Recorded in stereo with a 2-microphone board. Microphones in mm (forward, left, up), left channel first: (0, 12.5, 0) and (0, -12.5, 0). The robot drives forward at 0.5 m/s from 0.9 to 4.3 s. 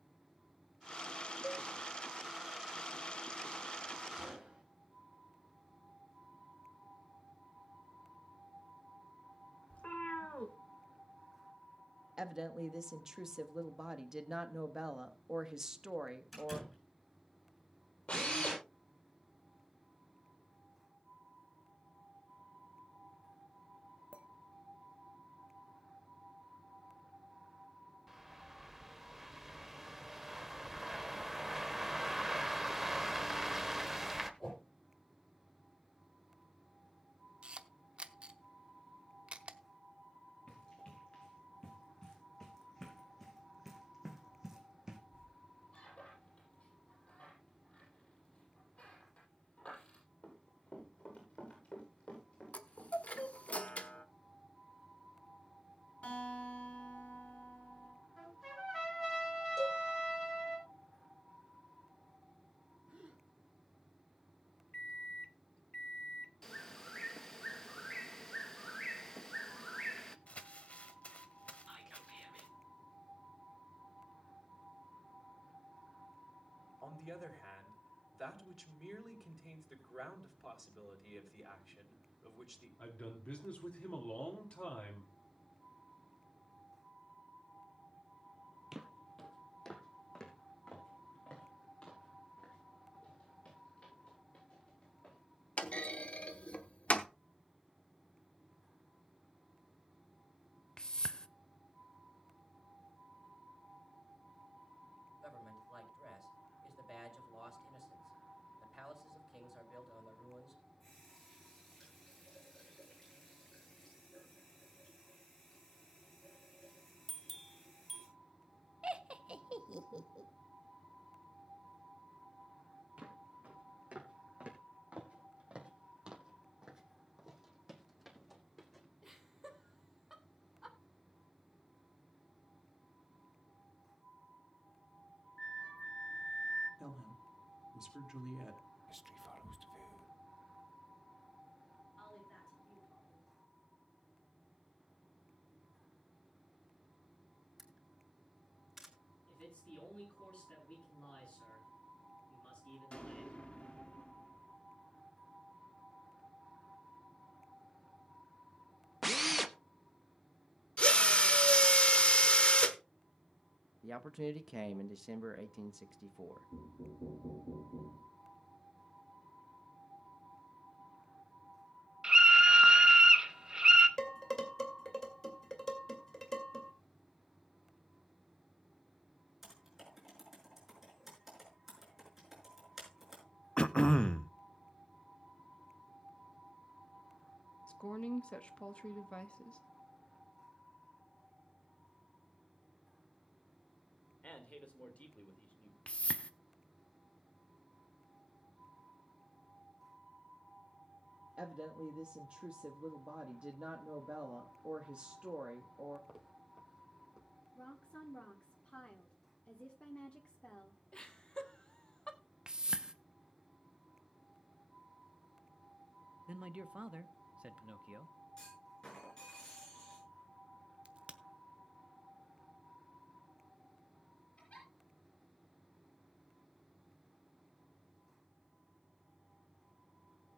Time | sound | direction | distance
1.4 | a cowbell | 35° left (ahead or behind) | 1.1 m
4.2 | a gunshot | 40° right (ahead or behind) | 5 m
9.7 | a cat meowing | 70° left (ahead or behind) | 1.6 m
12.2 | a woman speaking | 25° right (ahead or behind) | 1.0 m
16.3 | a door slam | centre (ahead or behind) | 7.5 m
18.1 | a drill | 55° left (ahead or behind) | 8 m
24.1 | a clink | 65° right (ahead or behind) | 0.7 m
28.1 | a bird | 15° right (ahead or behind) | 1.1 m
34.4 | a whoosh | 5° left (ahead or behind) | 8.5 m
37.4 | a camera shutter | 50° right (ahead or behind) | 0.7 m
40.5 | running footsteps | 35° left (ahead or behind) | 4.5 m
45.1 | a squeak | 55° left (ahead or behind) | 7 m
50.2 | running footsteps | 60° left (ahead or behind) | 5.5 m
52.5 | a chime | 85° left | 0.8 m
56.0 | a guitar | 70° left (ahead or behind) | 4 m
58.2 | a trumpet | centre (ahead or behind) | 6.5 m
59.6 | a cowbell | centre (ahead or behind) | 6 m
62.9 | a gasp | 50° right (ahead or behind) | 3.5 m
64.7 | a microwave | 45° left (ahead or behind) | 0.8 m
66.4 | a bird | 20° left (ahead or behind) | 0.7 m
70.3 | crumpling | 70° left (ahead or behind) | 1.2 m
71.7 | whispering | 20° right (ahead or behind) | 0.9 m
76.8 | a man speaking | 10° right (ahead or behind) | 3.5 m
82.8 | a man speaking | 60° left (ahead or behind) | 2.0 m
88.7 | footsteps | 15° right (ahead or behind) | 1.3 m
95.6 | a clunk | 70° left (ahead or behind) | 0.9 m
100.8 | a whoosh | 35° left (ahead or behind) | 0.5 m
105.2 | a man speaking | 20° right (ahead or behind) | 3.5 m
110.8 | a running tap | 20° left (ahead or behind) | 9.5 m
117.1 | a bell | 5° left (ahead or behind) | 1.2 m
118.8 | laughter | 50° right (ahead or behind) | 0.7 m
123.0 | footsteps | 75° right (ahead or behind) | 3.5 m
129.0 | laughter | 15° right (ahead or behind) | 3 m
135.4 | a flute | 30° left (ahead or behind) | 2.5 m
136.8 | a woman speaking | 25° right (ahead or behind) | 1.7 m
138.9 | whispering | 10° right (ahead or behind) | 0.7 m
142.0 | a woman speaking | 25° left (ahead or behind) | 10 m
147.6 | a camera shutter | 10° right (ahead or behind) | 3.5 m
149.3 | a man speaking | 50° left (ahead or behind) | 7.5 m
152.9 | an explosion | 60° left (ahead or behind) | 1.7 m
159.0 | a drill | centre (ahead or behind) | 0.7 m
160.8 | a drill | 55° left (ahead or behind) | 0.8 m
163.8 | a man speaking | 15° right (ahead or behind) | 0.7 m
166.5 | knocking | 65° left (ahead or behind) | 6.5 m
172.0 | a scream | 35° right (ahead or behind) | 0.7 m
174.0 | dishes clattering | 20° left (ahead or behind) | 2 m
179.4 | typing on a keyboard | 15° right (ahead or behind) | 6 m
183.6 | throat clearing | 45° left (ahead or behind) | 0.6 m
187.7 | a woman speaking | 55° left (ahead or behind) | 0.9 m
194.2 | a man speaking | 75° left (ahead or behind) | 2 m
195.9 | a whoosh | 60° left (ahead or behind) | 0.6 m
201.4 | a woman speaking | 50° right (ahead or behind) | 1.1 m
206.1 | footsteps | 20° right (ahead or behind) | 1.7 m
207.6 | a woman speaking | 55° left (ahead or behind) | 1.7 m
210.9 | laughter | 40° left (ahead or behind) | 1.5 m
212.5 | a whoosh | 35° right (ahead or behind) | 0.7 m
216.3 | a man speaking | 55° right (ahead or behind) | 0.7 m
218.4 | a clunk | 30° left (ahead or behind) | 6.5 m
220.8 | a crack | 60° right (ahead or behind) | 0.8 m
224.4 | a giggle | 55° left (ahead or behind) | 6 m